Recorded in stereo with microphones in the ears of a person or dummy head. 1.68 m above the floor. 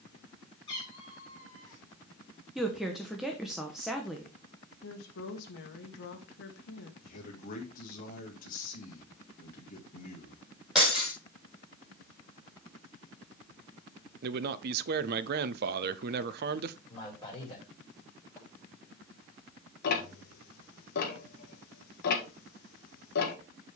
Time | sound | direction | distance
0.7 | a cat meowing | 30° left (ahead or behind) | 3 m
2.5 | a woman speaking | 5° right (ahead or behind) | 1.0 m
4.8 | a woman speaking | 65° left (ahead or behind) | 1.8 m
7.0 | a man speaking | 40° left (ahead or behind) | 2 m
10.8 | breaking glass | 5° right (ahead or behind) | 5 m
14.2 | a man speaking | 55° right (ahead or behind) | 0.6 m
16.9 | a man speaking | 20° left (ahead or behind) | 5 m
18.4 | a splash | 10° left (ahead or behind) | 5.5 m
19.8 | ticking | 55° left (ahead or behind) | 1.5 m